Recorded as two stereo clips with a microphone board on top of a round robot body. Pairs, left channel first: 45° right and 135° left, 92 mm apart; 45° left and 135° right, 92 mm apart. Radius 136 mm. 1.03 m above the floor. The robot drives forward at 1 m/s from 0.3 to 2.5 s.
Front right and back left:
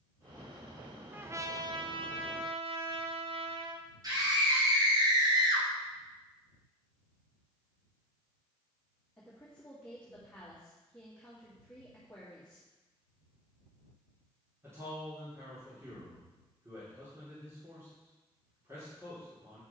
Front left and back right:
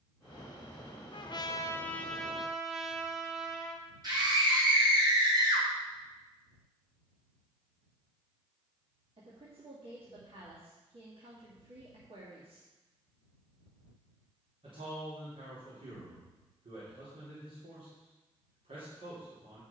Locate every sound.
1.1 s a trumpet: 65° left, 1.0 m; by 3.9 s 140° left, 1.4 m
4.0 s a scream: straight behind, 3 m
9.2 s a woman speaking: 125° right, 2.5 m
14.6 s a man speaking: 160° right, 3.5 m